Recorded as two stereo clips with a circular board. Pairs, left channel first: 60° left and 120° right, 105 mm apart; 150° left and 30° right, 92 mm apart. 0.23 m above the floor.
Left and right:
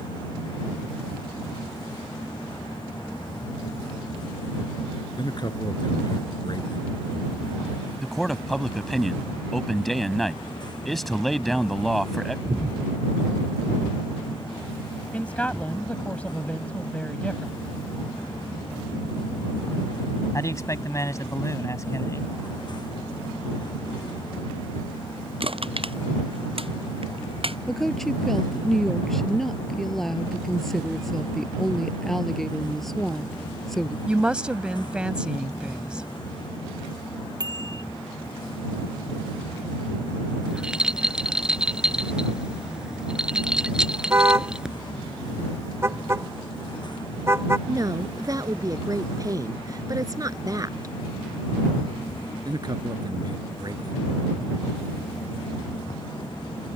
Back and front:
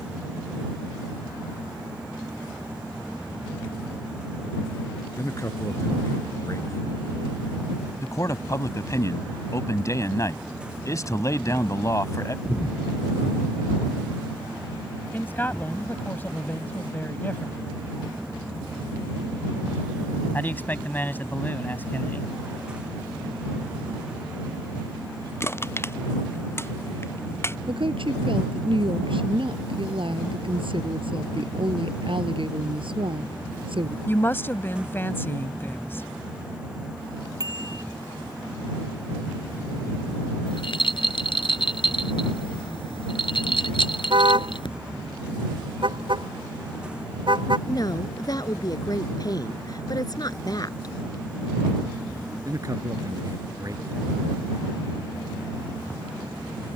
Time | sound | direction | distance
5.2 | a man speaking | 100° left | ?
8.0 | a man speaking | 145° left | ?
12.4 | breathing | 145° right | ?
15.1 | a man speaking | 120° left | ?
20.3 | a man speaking | 95° left | ?
25.4 | crushing | 150° right | ?
27.7 | a woman speaking | 30° right | ?
34.1 | a woman speaking | 170° left | ?
37.4 | a bicycle bell | 75° right | ?
40.5 | a rattle | 160° left | ?
44.1 | a car horn | 55° right | ?
47.7 | a woman speaking | 170° right | ?
52.5 | a man speaking | 75° right | ?